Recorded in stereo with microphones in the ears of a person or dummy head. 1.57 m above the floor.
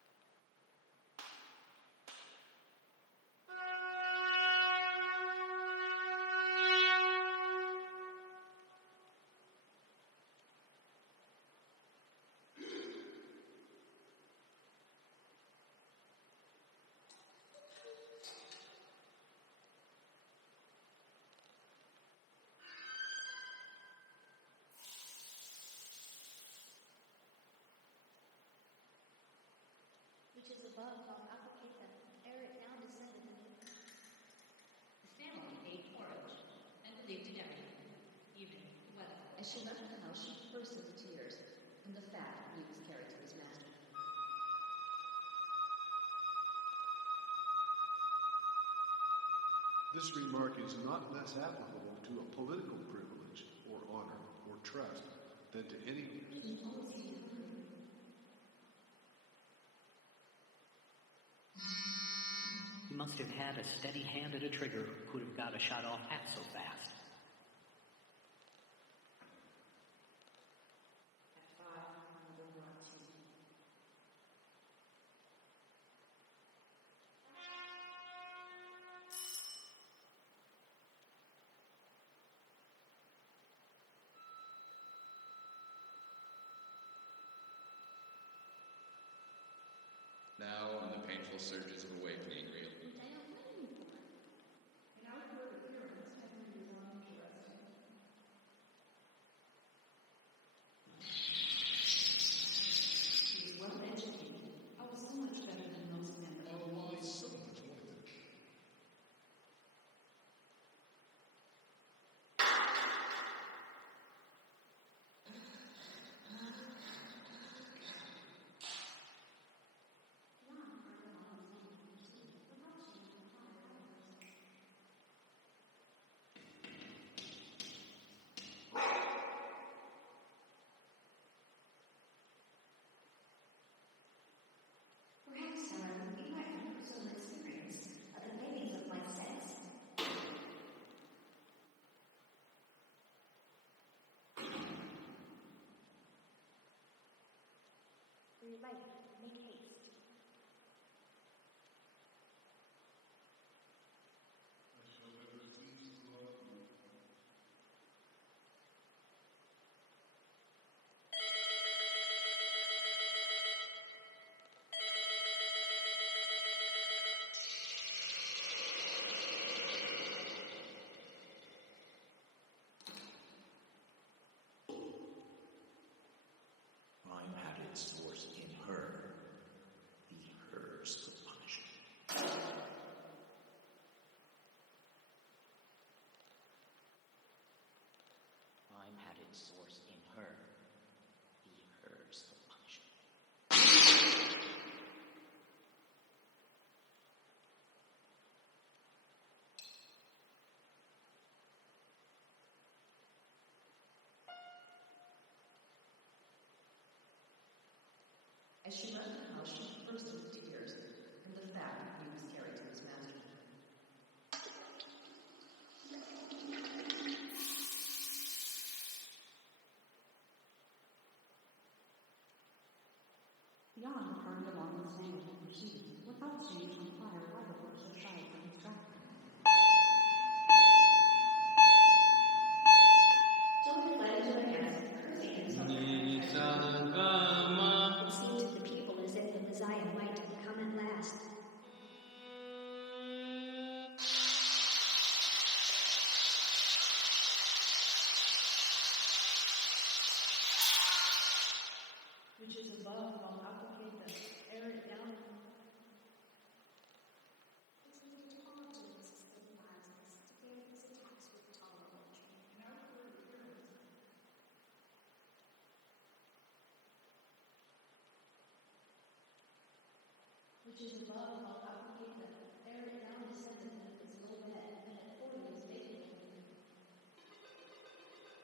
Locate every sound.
1.2 s a gunshot: 65° right (ahead or behind), 0.8 m
3.5 s a trumpet: 65° right (ahead or behind), 1.7 m
12.6 s a gasp: 35° left (ahead or behind), 3 m
17.1 s a chime: 60° left (ahead or behind), 1.3 m
22.6 s a squeak: 30° right (ahead or behind), 3 m
24.7 s a hiss: 15° left (ahead or behind), 2 m
30.3 s a woman speaking: 50° right (ahead or behind), 0.8 m
33.6 s a bell: 55° left (ahead or behind), 2 m
35.0 s a man speaking: 60° left (ahead or behind), 1.7 m
39.4 s a woman speaking: 20° right (ahead or behind), 1.5 m
43.9 s a flute: 60° left (ahead or behind), 1.0 m
49.9 s a man speaking: 80° right, 0.6 m
56.2 s a woman speaking: 35° left (ahead or behind), 1.7 m
61.5 s a phone buzzing: 15° left (ahead or behind), 3 m
62.9 s a man speaking: 15° left (ahead or behind), 0.6 m
69.2 s a drawer: 45° left (ahead or behind), 1.4 m
71.3 s a woman speaking: 35° right (ahead or behind), 1.8 m
77.2 s a trumpet: 35° right (ahead or behind), 2.0 m
79.1 s a doorbell: 60° left (ahead or behind), 1.7 m
84.1 s a flute: 40° right (ahead or behind), 1.3 m
90.4 s a man speaking: 55° right (ahead or behind), 0.8 m
92.8 s a woman speaking: 65° right (ahead or behind), 0.6 m
95.0 s a woman speaking: 60° right (ahead or behind), 0.9 m
100.9 s a bird: 65° left (ahead or behind), 0.9 m
103.3 s a woman speaking: 40° left (ahead or behind), 1.5 m
106.5 s a man speaking: 5° left (ahead or behind), 1.1 m
108.1 s a finger snap: 20° left (ahead or behind), 2 m
112.4 s a clap: 50° right (ahead or behind), 1.8 m
115.2 s breathing: 20° right (ahead or behind), 2 m
118.2 s a crack: 30° right (ahead or behind), 0.9 m
120.4 s a woman speaking: centre (ahead or behind), 1.6 m
124.2 s a finger snap: 50° right (ahead or behind), 1.4 m
126.3 s writing: 65° left (ahead or behind), 1.8 m
128.7 s a dog barking: 25° left (ahead or behind), 2.5 m
135.3 s a woman speaking: 25° right (ahead or behind), 3 m
140.0 s a door slam: 5° left (ahead or behind), 1.0 m
144.4 s a thud: 60° right (ahead or behind), 1.8 m
148.4 s a woman speaking: 15° left (ahead or behind), 0.9 m
154.7 s a man speaking: 35° right (ahead or behind), 3 m
161.1 s a ringtone: 15° left (ahead or behind), 1.5 m
167.3 s a hiss: 50° left (ahead or behind), 2.5 m
172.8 s tearing paper: 60° left (ahead or behind), 1.2 m
174.7 s dishes clattering: 35° left (ahead or behind), 1.4 m
177.0 s a man speaking: 85° right, 0.8 m
182.1 s a door slam: 50° right (ahead or behind), 2 m
188.7 s a man speaking: 5° right (ahead or behind), 0.5 m
193.5 s a drill: 75° left (ahead or behind), 1.3 m
199.6 s a dropped coin: 55° left (ahead or behind), 1.9 m
204.3 s a piano: 5° left (ahead or behind), 0.6 m
208.6 s a woman speaking: 75° right (ahead or behind), 1.6 m
214.3 s a toilet flushing: 50° right (ahead or behind), 0.6 m
217.3 s a hiss: 45° left (ahead or behind), 1.5 m
223.8 s a woman speaking: 15° right (ahead or behind), 0.7 m
228.9 s a bell: 15° left (ahead or behind), 0.9 m
233.6 s a woman speaking: 25° right (ahead or behind), 3 m
235.5 s singing: 25° right (ahead or behind), 0.7 m
238.0 s a woman speaking: 75° left (ahead or behind), 1.2 m
241.6 s a violin: 5° left (ahead or behind), 0.5 m
244.0 s frying: 25° right (ahead or behind), 1.8 m
250.5 s a camera shutter: 5° right (ahead or behind), 2.0 m
252.4 s a woman speaking: 15° left (ahead or behind), 1.2 m
254.1 s a camera shutter: 35° left (ahead or behind), 1.2 m
257.8 s a woman speaking: 85° left, 1.7 m
262.5 s a woman speaking: 55° left (ahead or behind), 2.5 m
270.6 s a woman speaking: 40° left (ahead or behind), 1.0 m
277.2 s a ringtone: centre (ahead or behind), 2.5 m